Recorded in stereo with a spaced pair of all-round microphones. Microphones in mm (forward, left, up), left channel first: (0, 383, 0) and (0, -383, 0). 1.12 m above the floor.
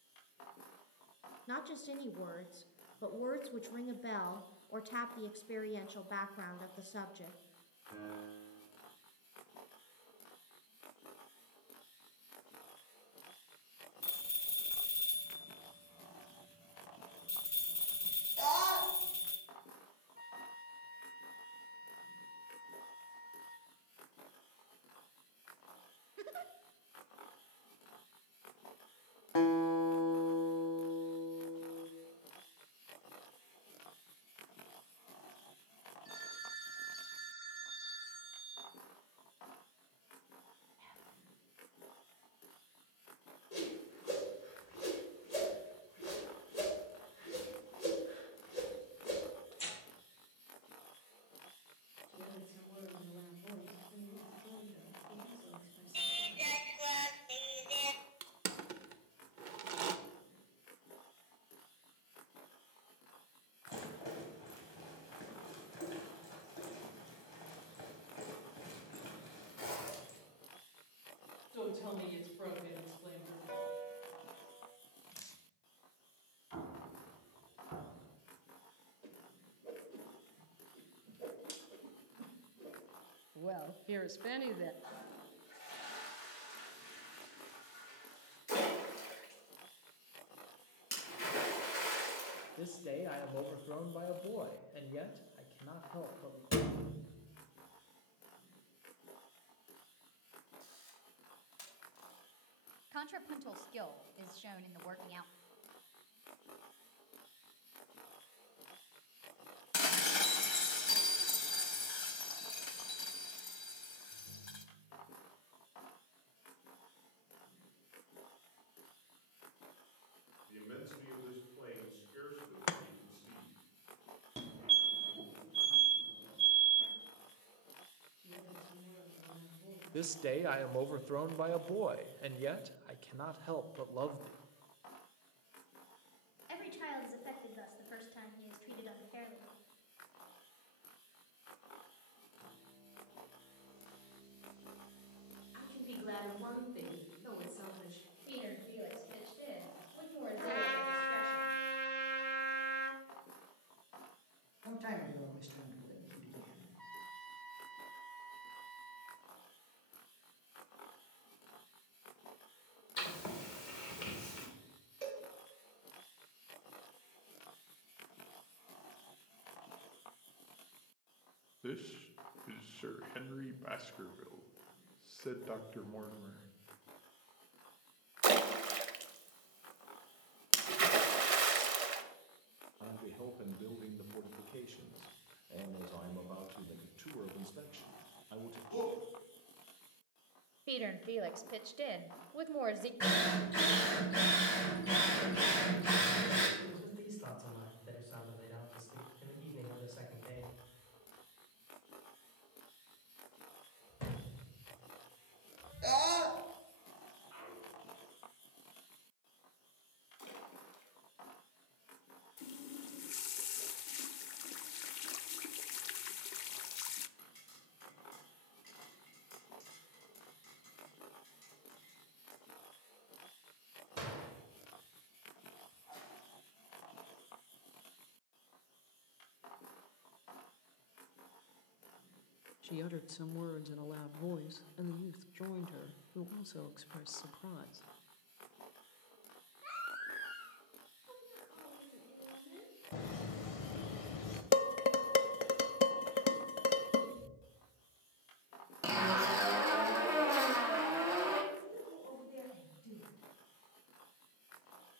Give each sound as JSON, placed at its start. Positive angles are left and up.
{"t": 1.5, "sound": "a woman speaking", "side_deg": 15, "distance_m": 0.7}
{"t": 7.9, "sound": "a piano", "side_deg": -5, "distance_m": 3.0}
{"t": 14.0, "sound": "a bell", "side_deg": 20, "distance_m": 1.6}
{"t": 18.4, "sound": "a scream", "side_deg": -75, "distance_m": 2.0}
{"t": 20.1, "sound": "a flute", "side_deg": -15, "distance_m": 0.9}
{"t": 26.2, "sound": "a giggle", "side_deg": -60, "distance_m": 0.8}
{"t": 29.4, "sound": "a guitar", "side_deg": 35, "distance_m": 1.2}
{"t": 36.0, "sound": "a phone ringing", "side_deg": 75, "distance_m": 4.0}
{"t": 40.8, "sound": "whispering", "side_deg": -35, "distance_m": 0.5}
{"t": 43.5, "sound": "a whoosh", "side_deg": 55, "distance_m": 3.0}
{"t": 49.5, "sound": "tearing paper", "side_deg": 10, "distance_m": 2.5}
{"t": 52.1, "sound": "a woman speaking", "side_deg": -5, "distance_m": 4.0}
{"t": 55.9, "sound": "singing", "side_deg": -10, "distance_m": 0.6}
{"t": 58.2, "sound": "crushing", "side_deg": -80, "distance_m": 0.9}
{"t": 63.7, "sound": "a rattle", "side_deg": 35, "distance_m": 2.5}
{"t": 69.6, "sound": "a zipper", "side_deg": 85, "distance_m": 2.0}
{"t": 71.5, "sound": "a woman speaking", "side_deg": 45, "distance_m": 5.0}
{"t": 73.5, "sound": "a piano", "side_deg": 65, "distance_m": 3.0}
{"t": 75.1, "sound": "dripping", "side_deg": 5, "distance_m": 0.8}
{"t": 76.5, "sound": "an explosion", "side_deg": -25, "distance_m": 0.8}
{"t": 79.0, "sound": "a whoosh", "side_deg": -60, "distance_m": 1.8}
{"t": 83.3, "sound": "a woman speaking", "side_deg": -35, "distance_m": 0.5}
{"t": 84.8, "sound": "a toilet flushing", "side_deg": 35, "distance_m": 5.0}
{"t": 88.5, "sound": "a splash", "side_deg": 15, "distance_m": 6.0}
{"t": 92.6, "sound": "a man speaking", "side_deg": 60, "distance_m": 0.9}
{"t": 96.5, "sound": "a thud", "side_deg": 20, "distance_m": 1.3}
{"t": 100.6, "sound": "a camera shutter", "side_deg": 50, "distance_m": 2.5}
{"t": 102.9, "sound": "a woman speaking", "side_deg": -40, "distance_m": 0.6}
{"t": 109.7, "sound": "dishes clattering", "side_deg": 40, "distance_m": 0.8}
{"t": 114.1, "sound": "a ringtone", "side_deg": -50, "distance_m": 5.5}
{"t": 120.5, "sound": "a man speaking", "side_deg": 80, "distance_m": 3.0}
{"t": 122.7, "sound": "chopping", "side_deg": 50, "distance_m": 0.5}
{"t": 124.4, "sound": "a fire alarm", "side_deg": -10, "distance_m": 1.7}
{"t": 128.2, "sound": "a woman speaking", "side_deg": -15, "distance_m": 7.0}
{"t": 129.9, "sound": "a man speaking", "side_deg": -70, "distance_m": 0.8}
{"t": 136.5, "sound": "a woman speaking", "side_deg": 35, "distance_m": 2.0}
{"t": 142.4, "sound": "a microwave", "side_deg": 65, "distance_m": 4.0}
{"t": 145.5, "sound": "a woman speaking", "side_deg": 70, "distance_m": 4.0}
{"t": 148.3, "sound": "a woman speaking", "side_deg": -60, "distance_m": 4.5}
{"t": 150.4, "sound": "a trumpet", "side_deg": 15, "distance_m": 1.2}
{"t": 154.6, "sound": "a man speaking", "side_deg": -30, "distance_m": 3.5}
{"t": 156.8, "sound": "a trumpet", "side_deg": 0, "distance_m": 1.2}
{"t": 163.0, "sound": "writing", "side_deg": 80, "distance_m": 2.5}
{"t": 165.0, "sound": "a cowbell", "side_deg": -55, "distance_m": 2.5}
{"t": 171.6, "sound": "a man speaking", "side_deg": 0, "distance_m": 1.2}
{"t": 178.2, "sound": "a splash", "side_deg": -50, "distance_m": 0.9}
{"t": 182.8, "sound": "a man speaking", "side_deg": -65, "distance_m": 1.1}
{"t": 188.7, "sound": "a shout", "side_deg": 30, "distance_m": 2.0}
{"t": 190.7, "sound": "a woman speaking", "side_deg": -50, "distance_m": 0.8}
{"t": 193.0, "sound": "a drill", "side_deg": 5, "distance_m": 7.0}
{"t": 196.6, "sound": "a man speaking", "side_deg": 75, "distance_m": 4.5}
{"t": 200.3, "sound": "a thud", "side_deg": 55, "distance_m": 4.0}
{"t": 205.8, "sound": "a scream", "side_deg": -15, "distance_m": 1.0}
{"t": 207.3, "sound": "a clunk", "side_deg": 20, "distance_m": 5.5}
{"t": 210.2, "sound": "a splash", "side_deg": 25, "distance_m": 1.2}
{"t": 212.4, "sound": "a running tap", "side_deg": 80, "distance_m": 0.6}
{"t": 217.2, "sound": "a pop", "side_deg": 30, "distance_m": 4.0}
{"t": 224.0, "sound": "a gunshot", "side_deg": -80, "distance_m": 3.0}
{"t": 225.7, "sound": "a crack", "side_deg": 5, "distance_m": 3.5}
{"t": 232.6, "sound": "a woman speaking", "side_deg": 75, "distance_m": 0.7}
{"t": 239.6, "sound": "a baby crying", "side_deg": 75, "distance_m": 2.5}
{"t": 241.1, "sound": "a woman speaking", "side_deg": 70, "distance_m": 1.7}
{"t": 242.9, "sound": "laughter", "side_deg": 50, "distance_m": 0.6}
{"t": 244.5, "sound": "dishes clattering", "side_deg": 45, "distance_m": 0.6}
{"t": 247.2, "sound": "a thud", "side_deg": -10, "distance_m": 6.0}
{"t": 248.8, "sound": "a zipper", "side_deg": -5, "distance_m": 2.5}
{"t": 251.5, "sound": "a woman speaking", "side_deg": 45, "distance_m": 5.5}